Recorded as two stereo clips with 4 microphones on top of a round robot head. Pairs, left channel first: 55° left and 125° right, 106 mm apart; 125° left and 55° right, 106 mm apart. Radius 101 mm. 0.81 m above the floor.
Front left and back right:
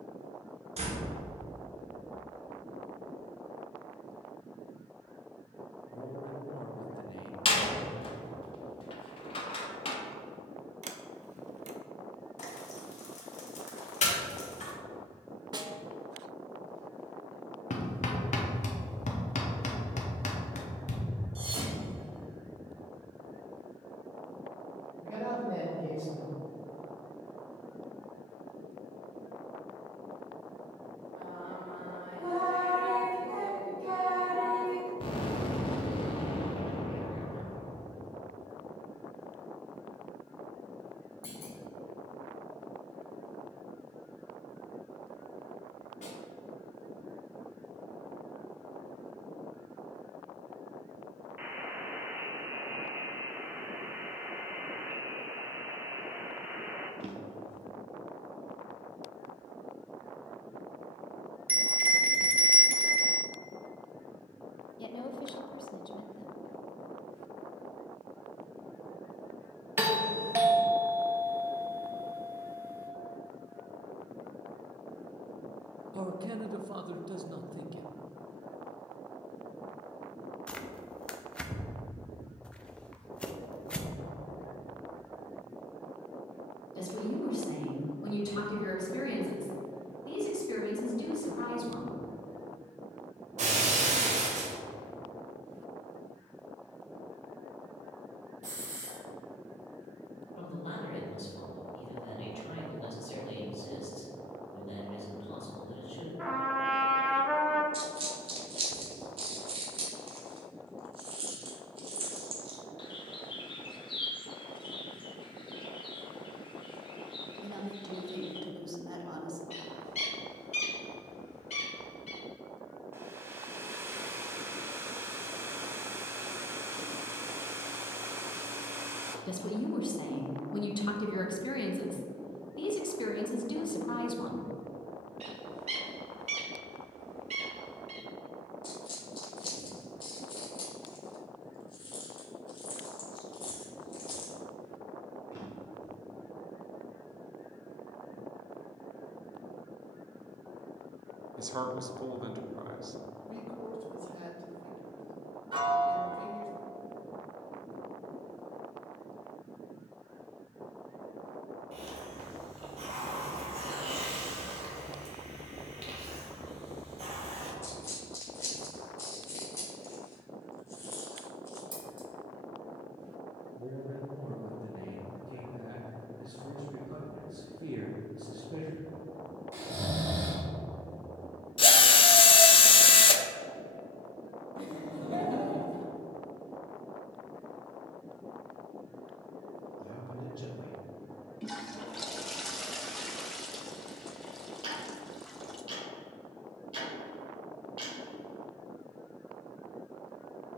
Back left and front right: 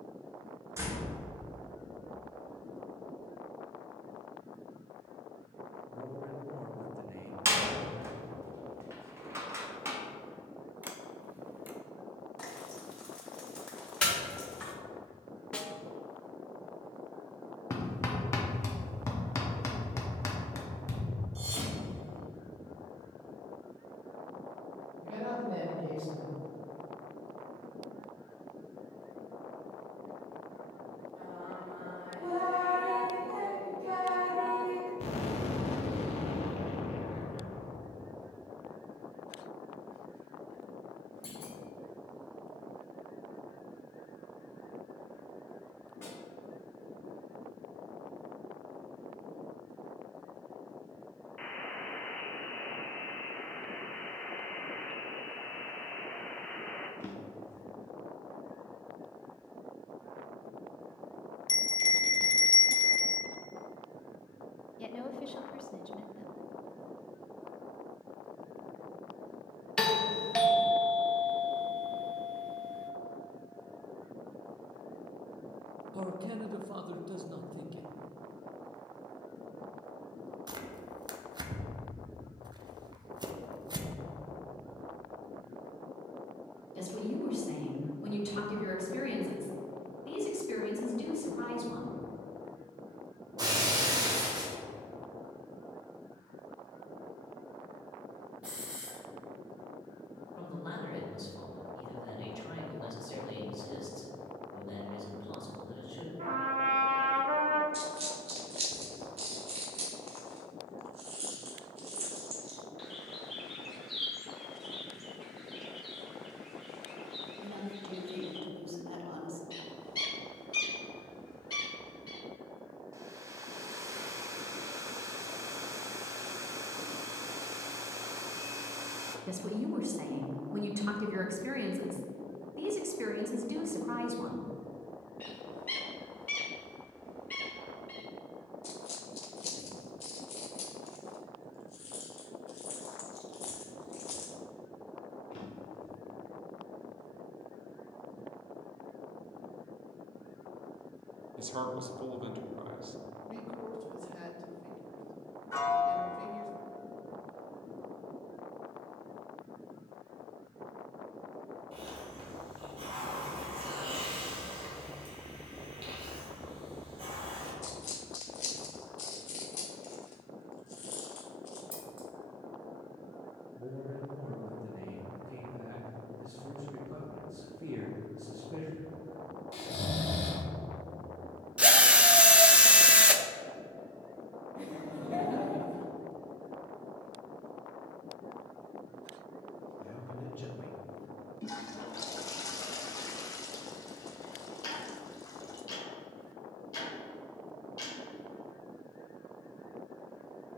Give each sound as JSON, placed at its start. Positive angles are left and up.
{"t": 0.8, "sound": "a door slam", "azimuth_deg": -115, "distance_m": 1.1}
{"t": 5.9, "sound": "a man speaking", "azimuth_deg": 10, "distance_m": 0.6}
{"t": 7.5, "sound": "a door slam", "azimuth_deg": 15, "distance_m": 0.9}
{"t": 10.8, "sound": "a sliding door", "azimuth_deg": -130, "distance_m": 0.5}
{"t": 12.4, "sound": "frying", "azimuth_deg": 45, "distance_m": 1.4}
{"t": 15.5, "sound": "a snare drum", "azimuth_deg": -155, "distance_m": 0.8}
{"t": 17.7, "sound": "hammering", "azimuth_deg": 60, "distance_m": 0.9}
{"t": 21.4, "sound": "a thud", "azimuth_deg": -85, "distance_m": 1.0}
{"t": 25.0, "sound": "a man speaking", "azimuth_deg": -65, "distance_m": 1.1}
{"t": 31.2, "sound": "singing", "azimuth_deg": -80, "distance_m": 1.9}
{"t": 35.0, "sound": "an explosion", "azimuth_deg": 95, "distance_m": 0.6}
{"t": 41.2, "sound": "a clunk", "azimuth_deg": 90, "distance_m": 1.6}
{"t": 46.0, "sound": "a snare drum", "azimuth_deg": 60, "distance_m": 1.6}
{"t": 51.4, "sound": "a buzzer", "azimuth_deg": -170, "distance_m": 1.0}
{"t": 57.0, "sound": "a drawer", "azimuth_deg": -160, "distance_m": 0.5}
{"t": 61.5, "sound": "a bell", "azimuth_deg": 160, "distance_m": 0.8}
{"t": 64.8, "sound": "a woman speaking", "azimuth_deg": 50, "distance_m": 0.6}
{"t": 69.8, "sound": "a doorbell", "azimuth_deg": -160, "distance_m": 0.9}
{"t": 75.9, "sound": "a man speaking", "azimuth_deg": -90, "distance_m": 0.5}
{"t": 80.5, "sound": "tearing paper", "azimuth_deg": -25, "distance_m": 0.6}
{"t": 86.8, "sound": "a woman speaking", "azimuth_deg": 105, "distance_m": 1.8}
{"t": 93.4, "sound": "breaking glass", "azimuth_deg": -110, "distance_m": 0.8}
{"t": 98.4, "sound": "a hiss", "azimuth_deg": -135, "distance_m": 2.0}
{"t": 100.4, "sound": "a man speaking", "azimuth_deg": 70, "distance_m": 1.8}
{"t": 106.2, "sound": "a trumpet", "azimuth_deg": -40, "distance_m": 0.7}
{"t": 107.7, "sound": "a dropped coin", "azimuth_deg": -85, "distance_m": 0.9}
{"t": 112.8, "sound": "a bird", "azimuth_deg": 35, "distance_m": 1.0}
{"t": 117.4, "sound": "a woman speaking", "azimuth_deg": -75, "distance_m": 0.9}
{"t": 119.5, "sound": "a bird", "azimuth_deg": 75, "distance_m": 1.3}
{"t": 122.9, "sound": "a hair dryer", "azimuth_deg": -80, "distance_m": 0.7}
{"t": 129.3, "sound": "a woman speaking", "azimuth_deg": 10, "distance_m": 0.9}
{"t": 135.2, "sound": "a bird", "azimuth_deg": -155, "distance_m": 0.6}
{"t": 138.6, "sound": "a dropped coin", "azimuth_deg": 100, "distance_m": 0.9}
{"t": 145.3, "sound": "a drawer", "azimuth_deg": 170, "distance_m": 1.4}
{"t": 151.4, "sound": "a man speaking", "azimuth_deg": -80, "distance_m": 0.6}
{"t": 153.3, "sound": "a woman speaking", "azimuth_deg": -150, "distance_m": 1.4}
{"t": 155.5, "sound": "a piano", "azimuth_deg": -170, "distance_m": 0.7}
{"t": 161.7, "sound": "a hiss", "azimuth_deg": -95, "distance_m": 1.0}
{"t": 167.6, "sound": "a dropped coin", "azimuth_deg": 120, "distance_m": 0.9}
{"t": 171.7, "sound": "scissors", "azimuth_deg": -85, "distance_m": 1.7}
{"t": 173.6, "sound": "a man speaking", "azimuth_deg": -100, "distance_m": 0.8}
{"t": 179.5, "sound": "snoring", "azimuth_deg": 165, "distance_m": 0.5}
{"t": 181.6, "sound": "a drill", "azimuth_deg": 25, "distance_m": 0.5}
{"t": 184.6, "sound": "laughter", "azimuth_deg": -125, "distance_m": 1.5}
{"t": 189.8, "sound": "a man speaking", "azimuth_deg": 65, "distance_m": 0.9}
{"t": 191.4, "sound": "a toilet flushing", "azimuth_deg": 140, "distance_m": 0.8}
{"t": 194.6, "sound": "ticking", "azimuth_deg": -170, "distance_m": 1.4}